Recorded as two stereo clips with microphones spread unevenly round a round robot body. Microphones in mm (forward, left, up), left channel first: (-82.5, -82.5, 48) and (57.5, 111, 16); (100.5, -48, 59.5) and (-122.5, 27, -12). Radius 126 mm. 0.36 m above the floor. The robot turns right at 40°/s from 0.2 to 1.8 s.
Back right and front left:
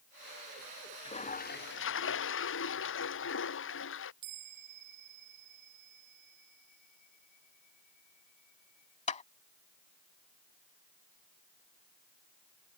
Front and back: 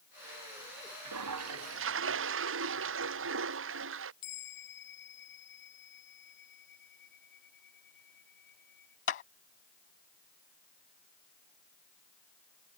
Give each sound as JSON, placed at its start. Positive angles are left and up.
{"t": 1.1, "sound": "a toilet flushing", "azimuth_deg": 165}
{"t": 4.2, "sound": "a bell", "azimuth_deg": 10}
{"t": 9.1, "sound": "a clap", "azimuth_deg": -60}